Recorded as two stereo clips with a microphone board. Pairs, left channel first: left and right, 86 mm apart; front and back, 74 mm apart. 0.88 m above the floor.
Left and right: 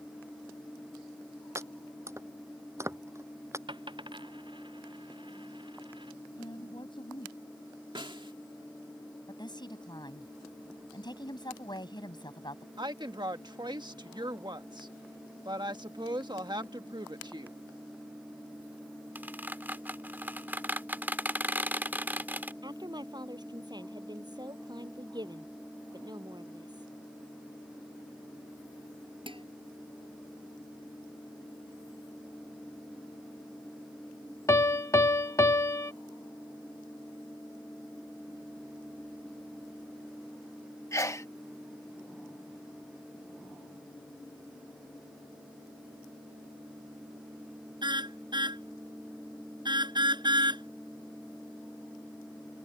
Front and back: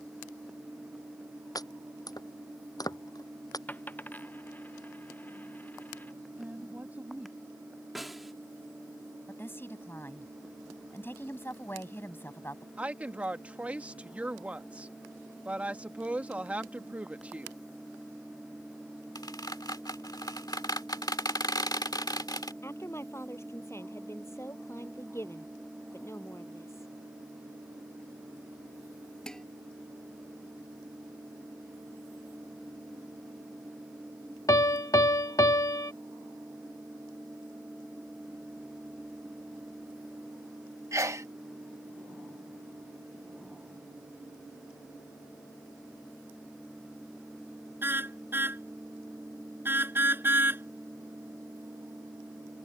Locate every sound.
1.6 s chopping: 30° right
3.7 s a dropped coin: 65° right
6.4 s a woman speaking: 110° left
8.0 s a snare drum: 90° right
9.3 s a woman speaking: 60° left
12.8 s a woman speaking: 110° right
19.1 s a squeak: 20° right
22.6 s a woman speaking: 55° right
29.3 s dishes clattering: 80° right
34.5 s a piano: 35° left
40.9 s a sneeze: 140° left
47.8 s a car horn: 120° right